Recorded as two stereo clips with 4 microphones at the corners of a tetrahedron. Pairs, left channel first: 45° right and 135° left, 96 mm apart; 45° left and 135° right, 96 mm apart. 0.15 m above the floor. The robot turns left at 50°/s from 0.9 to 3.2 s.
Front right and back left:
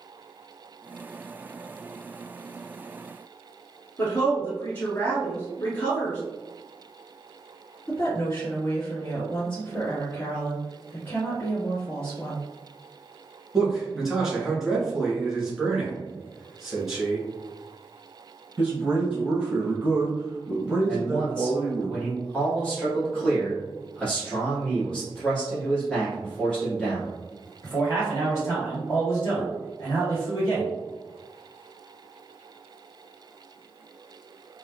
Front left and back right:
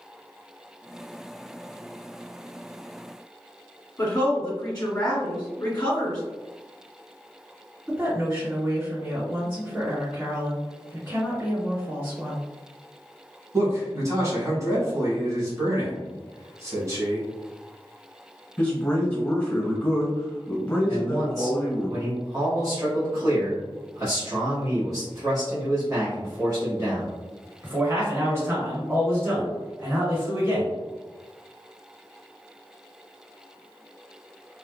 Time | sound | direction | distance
4.0 | a woman speaking | 5° right | 1.5 m
7.9 | a woman speaking | 95° right | 1.6 m
13.5 | a man speaking | 140° right | 1.2 m
18.6 | a man speaking | 85° left | 1.4 m
20.9 | a man speaking | 115° right | 1.2 m
27.6 | a man speaking | 85° right | 2.0 m